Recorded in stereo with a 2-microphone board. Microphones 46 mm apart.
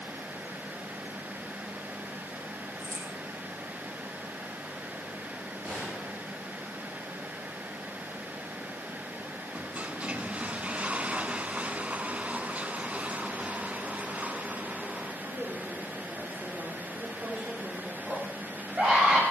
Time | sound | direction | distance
2.8 | a crack | 75° right (ahead or behind) | 4 m
5.7 | a gunshot | 10° right (ahead or behind) | 9 m
9.5 | a toilet flushing | 30° right (ahead or behind) | 1.0 m
15.2 | a woman speaking | 50° right (ahead or behind) | 9.5 m
18.1 | a scream | 30° right (ahead or behind) | 9 m